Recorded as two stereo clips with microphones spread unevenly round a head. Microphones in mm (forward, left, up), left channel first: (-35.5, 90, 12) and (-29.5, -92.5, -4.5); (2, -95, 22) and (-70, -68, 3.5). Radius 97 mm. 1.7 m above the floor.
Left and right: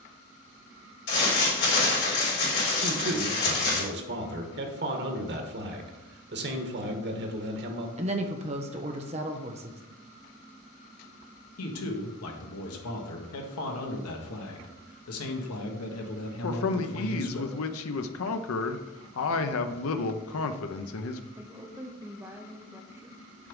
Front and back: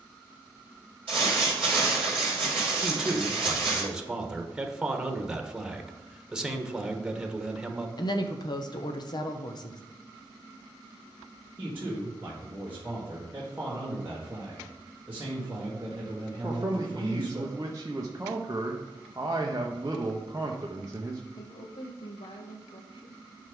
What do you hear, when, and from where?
1.1 s crumpling: 60° left, 4 m
2.8 s a man speaking: 115° right, 1.3 m
8.0 s a woman speaking: 30° right, 0.8 m
11.6 s a man speaking: 80° left, 1.5 m
16.4 s a man speaking: 85° left, 0.7 m
21.4 s a woman speaking: 5° right, 0.6 m